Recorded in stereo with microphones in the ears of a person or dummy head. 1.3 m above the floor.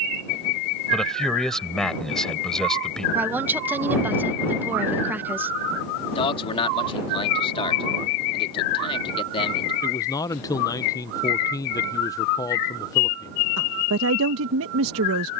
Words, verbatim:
But a furious madness had possessed the people. Fry one chopped onion in butter, then pour over the crackers. The dogs were not much inclined to start, and it took time to get them into... It was not until nineteen fourteen that he was recalled from the Philippines. Ah, but I don't admit, Mister Rose,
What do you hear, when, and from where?
0.9 s a man speaking: 5° left (ahead or behind)
3.1 s a woman speaking: 15° right (ahead or behind)
6.1 s a man speaking: 30° left (ahead or behind)
9.8 s a man speaking: 20° left (ahead or behind)
13.6 s a woman speaking: 75° right (ahead or behind)